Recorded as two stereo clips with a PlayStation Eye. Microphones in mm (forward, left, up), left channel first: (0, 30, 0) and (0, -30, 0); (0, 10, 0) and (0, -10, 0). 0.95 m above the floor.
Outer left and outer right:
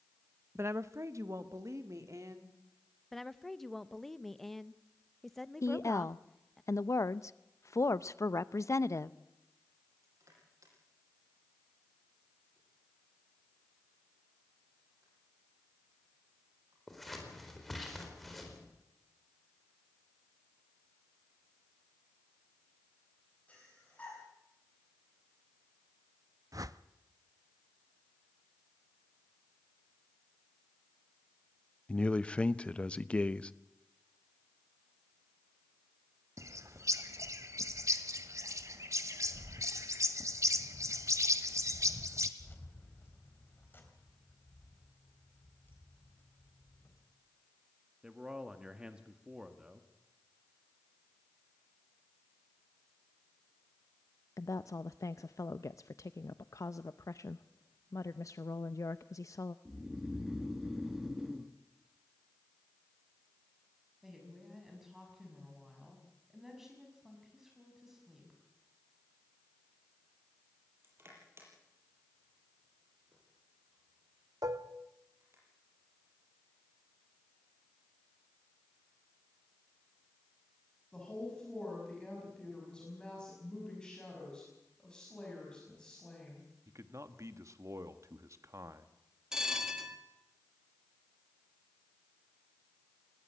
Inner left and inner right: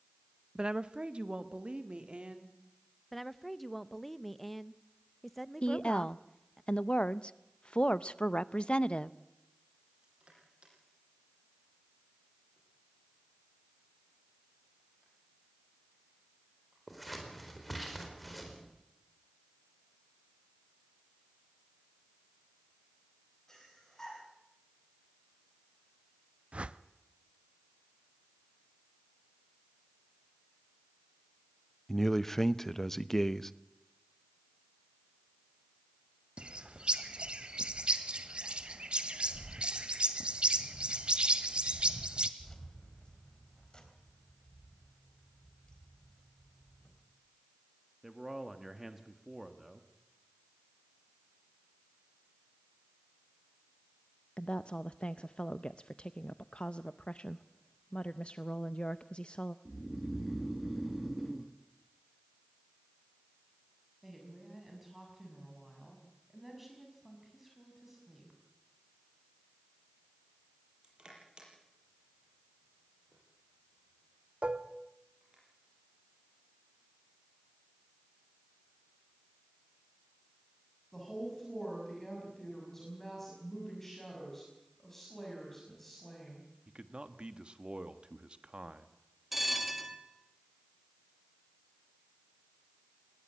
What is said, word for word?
But I'm afraid you won't believe me, Anne. But I'm afraid you won't believe me, Anne. He suddenly broke off. E L and the words Forbes for representative. He nearly fainted as he gazed. They were all on your hands before, though. And that's all the thanks a fellow gets for taking up a cause of oppression, muttered Mister Roland York as he saw. They ran and talked to her a while, and then she had sunk peacefully to sleep. The whole floor of the amphitheater was a mass of moving shadows, of slayers and slain. He could not be disloyal to his kind.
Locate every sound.
0.6 s a woman speaking: 45° right (ahead or behind), 0.6 m; by 2.5 s 65° right (ahead or behind), 2.5 m
3.1 s a woman speaking: 5° left (ahead or behind), 0.7 m
5.6 s a woman speaking: 60° left (ahead or behind), 0.6 m
10.0 s crushing: 65° right (ahead or behind), 7 m
16.9 s scissors: centre (ahead or behind), 4.5 m
23.5 s breathing: 20° left (ahead or behind), 8.5 m
26.5 s a whoosh: 75° right (ahead or behind), 0.6 m
31.9 s a man speaking: 20° left (ahead or behind), 0.7 m
36.4 s a bird: 60° right (ahead or behind), 1.4 m
42.4 s keys jangling: 40° left (ahead or behind), 3.5 m
48.0 s a man speaking: 15° right (ahead or behind), 1.3 m
54.4 s a woman speaking: 60° left (ahead or behind), 0.5 m
59.6 s snoring: 10° right (ahead or behind), 1.2 m
64.0 s a woman speaking: 5° right (ahead or behind), 7 m
70.8 s crushing: 45° right (ahead or behind), 6.5 m
74.4 s dishes clattering: 80° right, 1.1 m
80.9 s a woman speaking: 15° left (ahead or behind), 6 m
86.7 s a man speaking: 55° right (ahead or behind), 1.3 m
89.3 s a bell: 10° right (ahead or behind), 1.9 m